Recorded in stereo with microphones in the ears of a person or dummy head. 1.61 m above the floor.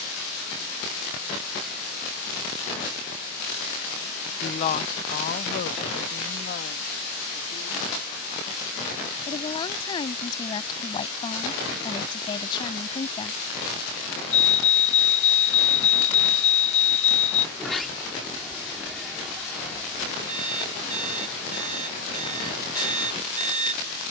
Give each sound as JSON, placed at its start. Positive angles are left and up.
{"t": 4.4, "sound": "a woman speaking", "side_deg": 35}
{"t": 9.3, "sound": "a woman speaking", "side_deg": 30}
{"t": 14.3, "sound": "a fire alarm", "side_deg": 45}
{"t": 17.6, "sound": "a sliding door", "side_deg": 0}
{"t": 20.3, "sound": "an alarm clock", "side_deg": -50}